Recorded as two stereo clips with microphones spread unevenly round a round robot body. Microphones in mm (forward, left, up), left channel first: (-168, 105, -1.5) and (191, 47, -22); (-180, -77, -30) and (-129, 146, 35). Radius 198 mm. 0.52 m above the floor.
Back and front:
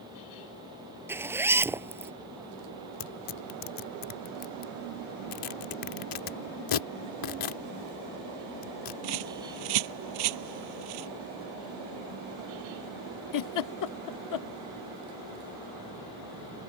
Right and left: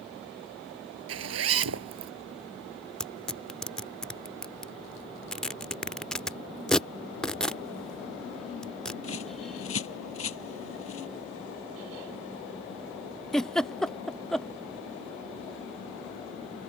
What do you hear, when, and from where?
1.1 s a zipper: 75° left
3.0 s tearing paper: 175° right
9.0 s a bird: 45° right
13.3 s a giggle: 175° right